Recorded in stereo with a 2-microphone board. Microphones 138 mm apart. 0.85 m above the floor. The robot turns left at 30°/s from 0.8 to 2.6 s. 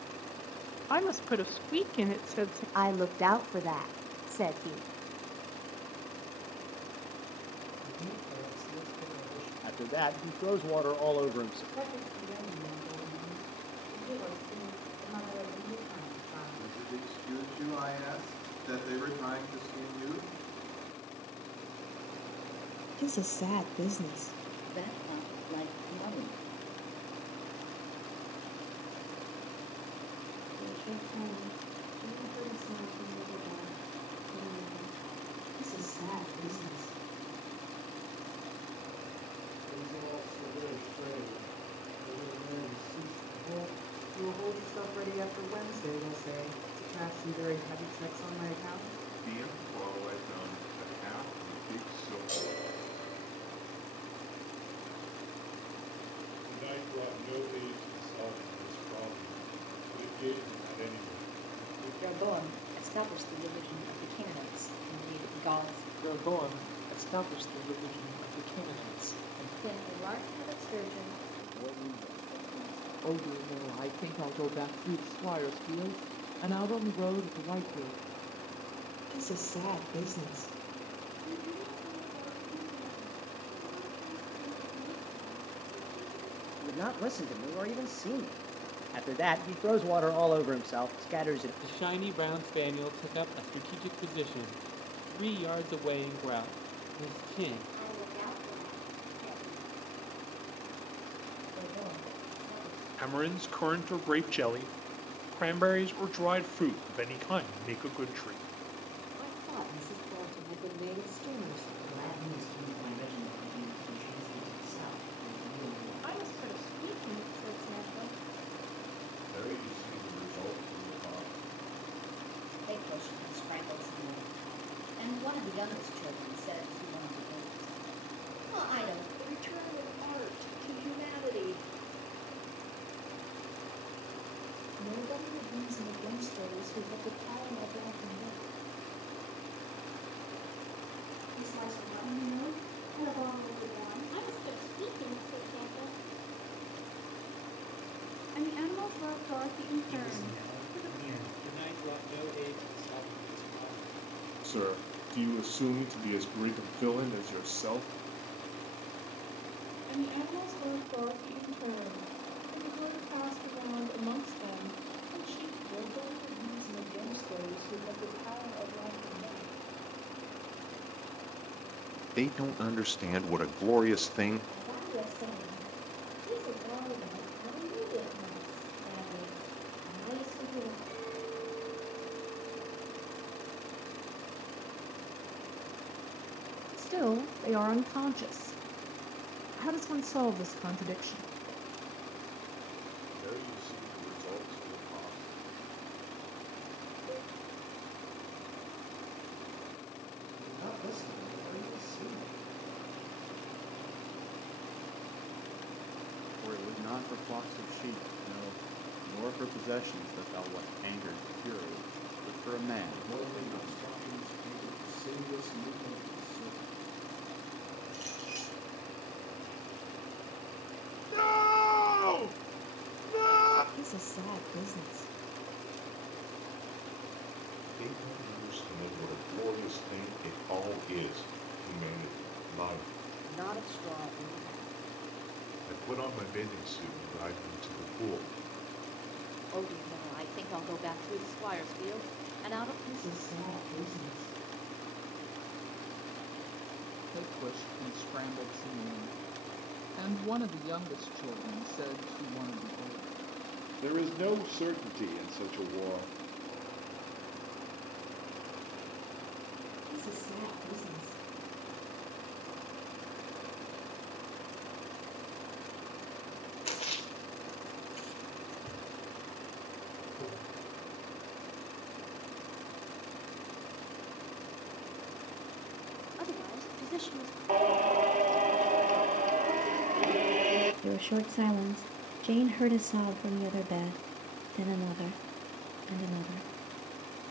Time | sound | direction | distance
0.9 | a woman speaking | 35° left | 0.5 m
2.8 | a woman speaking | 20° right (ahead or behind) | 0.9 m
7.8 | a man speaking | 55° left (ahead or behind) | 4 m
9.6 | a man speaking | 35° left (ahead or behind) | 0.5 m
11.8 | a woman speaking | 15° right (ahead or behind) | 5.5 m
16.6 | a man speaking | 30° right (ahead or behind) | 8 m
23.0 | a woman speaking | 55° left (ahead or behind) | 1.0 m
24.7 | a woman speaking | 65° left (ahead or behind) | 1.9 m
30.6 | a woman speaking | 50° right (ahead or behind) | 3 m
35.5 | a woman speaking | 25° right (ahead or behind) | 8 m
39.7 | a man speaking | 70° right (ahead or behind) | 7.5 m
44.1 | a woman speaking | 20° right (ahead or behind) | 3 m
49.1 | a man speaking | 5° left (ahead or behind) | 6.5 m
52.3 | a chime | 70° left (ahead or behind) | 3 m
56.5 | a man speaking | 80° right | 4 m
62.0 | a woman speaking | 70° right (ahead or behind) | 2 m
66.0 | a woman speaking | 40° left (ahead or behind) | 1.5 m
69.6 | a woman speaking | 20° right (ahead or behind) | 3.5 m
71.4 | a man speaking | 60° left (ahead or behind) | 1.7 m
73.0 | a woman speaking | 25° left (ahead or behind) | 0.9 m
79.1 | a woman speaking | 45° left (ahead or behind) | 3 m
81.2 | a woman speaking | 80° right | 7.5 m
86.6 | a man speaking | centre (ahead or behind) | 1.1 m
88.9 | a man speaking | 5° right (ahead or behind) | 0.6 m
91.6 | a man speaking | 40° left (ahead or behind) | 1.2 m
97.7 | a woman speaking | 85° right | 8 m
101.5 | a woman speaking | 70° right (ahead or behind) | 4 m
103.0 | a man speaking | 5° left (ahead or behind) | 1.0 m
109.2 | a woman speaking | 40° right (ahead or behind) | 2.5 m
111.8 | a man speaking | 55° right (ahead or behind) | 9.5 m
116.0 | a woman speaking | 25° right (ahead or behind) | 4.5 m
119.3 | a man speaking | centre (ahead or behind) | 5.5 m
122.7 | a woman speaking | 50° right (ahead or behind) | 5 m
129.2 | a woman speaking | 70° right (ahead or behind) | 3 m
134.8 | a woman speaking | 55° right (ahead or behind) | 3.5 m
141.4 | a woman speaking | 75° right (ahead or behind) | 8.5 m
144.1 | a woman speaking | 40° left (ahead or behind) | 3 m
148.3 | a woman speaking | 10° left (ahead or behind) | 3 m
149.9 | a man speaking | 70° right (ahead or behind) | 4 m
151.4 | a man speaking | 70° left (ahead or behind) | 2.5 m
154.4 | a man speaking | 45° right (ahead or behind) | 1.5 m
159.9 | a woman speaking | 50° right (ahead or behind) | 3 m
165.6 | a woman speaking | 10° right (ahead or behind) | 4 m
172.2 | a man speaking | centre (ahead or behind) | 0.8 m
174.5 | a woman speaking | 45° right (ahead or behind) | 3.5 m
180.9 | a clink | 30° right (ahead or behind) | 9.5 m
186.8 | a woman speaking | 20° right (ahead or behind) | 0.9 m
193.2 | a man speaking | 35° right (ahead or behind) | 3 m
197.1 | a cowbell | 50° right (ahead or behind) | 2 m
200.4 | a man speaking | 65° right (ahead or behind) | 5 m
206.4 | a man speaking | 20° right (ahead or behind) | 1.3 m
212.9 | a man speaking | 25° right (ahead or behind) | 6 m
217.9 | a clink | 60° right (ahead or behind) | 7.5 m
221.1 | a scream | 35° left (ahead or behind) | 0.8 m
223.7 | a woman speaking | 45° left (ahead or behind) | 1.0 m
227.8 | a man speaking | 55° right (ahead or behind) | 3.5 m
233.3 | a woman speaking | 10° right (ahead or behind) | 2.5 m
235.7 | a man speaking | 5° left (ahead or behind) | 2.5 m
239.5 | a woman speaking | centre (ahead or behind) | 2 m
242.8 | a woman speaking | 55° right (ahead or behind) | 8.5 m
247.1 | a woman speaking | 30° right (ahead or behind) | 1.1 m
253.8 | a man speaking | 70° right (ahead or behind) | 1.3 m
259.9 | a woman speaking | 85° right | 6 m
266.6 | a splash | 45° left (ahead or behind) | 2 m
270.2 | tapping | 40° left (ahead or behind) | 3.5 m
276.2 | a woman speaking | 5° left (ahead or behind) | 2.0 m
277.5 | singing | 70° right (ahead or behind) | 0.8 m
280.8 | a woman speaking | 70° right (ahead or behind) | 1.0 m